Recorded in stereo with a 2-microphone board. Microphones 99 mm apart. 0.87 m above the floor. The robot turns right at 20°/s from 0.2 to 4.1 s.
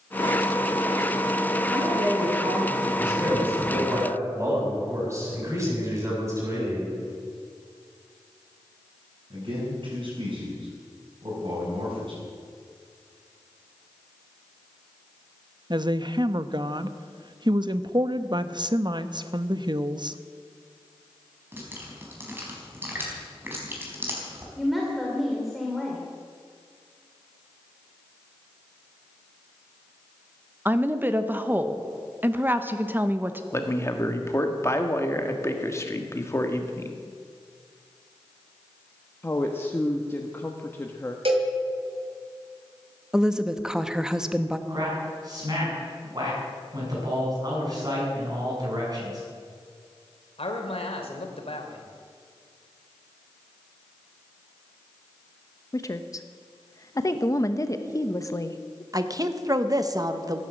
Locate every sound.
1.7 s a woman speaking: 60° right (ahead or behind), 8.5 m; by 2.9 s 35° right (ahead or behind), 8.5 m
3.0 s a man speaking: 10° right (ahead or behind), 8 m; by 6.9 s 30° right (ahead or behind), 8 m
9.3 s a man speaking: 55° right (ahead or behind), 5.5 m
15.7 s a woman speaking: 50° right (ahead or behind), 0.7 m
21.5 s dripping: 20° right (ahead or behind), 4 m
24.6 s a woman speaking: centre (ahead or behind), 2.5 m
30.6 s a woman speaking: 20° right (ahead or behind), 0.8 m
33.5 s a man speaking: 30° left (ahead or behind), 1.6 m
39.2 s a woman speaking: 25° left (ahead or behind), 1.0 m
41.2 s a cowbell: 65° right (ahead or behind), 3 m
43.1 s a woman speaking: 5° right (ahead or behind), 0.9 m
44.7 s a man speaking: 40° right (ahead or behind), 7 m
50.4 s a man speaking: 75° left (ahead or behind), 3 m
55.7 s a woman speaking: 35° left (ahead or behind), 0.9 m
58.9 s a woman speaking: 40° right (ahead or behind), 1.0 m